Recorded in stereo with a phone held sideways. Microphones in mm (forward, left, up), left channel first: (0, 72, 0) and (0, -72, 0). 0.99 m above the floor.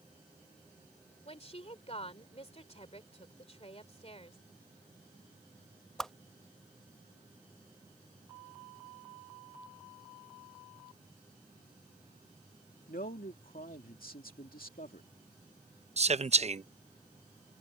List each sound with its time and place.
1.2 s a woman speaking: 45° left (ahead or behind)
6.0 s a whoosh: 5° left (ahead or behind)
12.9 s a man speaking: 70° left (ahead or behind)
16.0 s a man speaking: 45° right (ahead or behind)